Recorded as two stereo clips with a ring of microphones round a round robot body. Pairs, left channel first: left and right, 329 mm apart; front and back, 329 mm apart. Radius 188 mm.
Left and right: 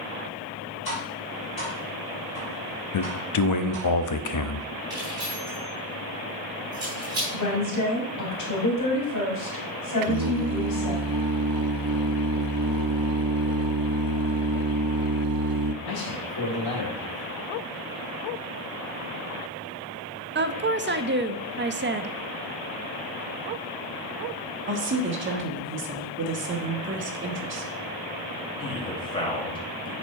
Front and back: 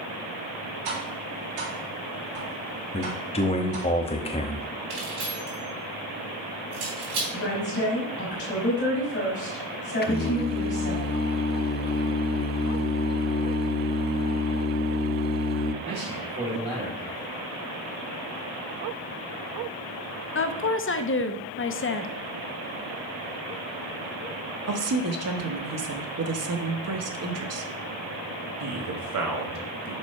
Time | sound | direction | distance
0.8 | tapping | 160° left | 4.5 m
2.9 | a man speaking | 70° left | 0.8 m
4.9 | keys jangling | 170° right | 3.5 m
7.3 | a woman speaking | 60° left | 3.5 m
10.0 | singing | 65° right | 0.6 m
15.8 | a man speaking | 110° left | 2.5 m
20.4 | a woman speaking | 40° right | 0.8 m
24.7 | a woman speaking | 145° right | 1.4 m
28.6 | a man speaking | 165° left | 1.7 m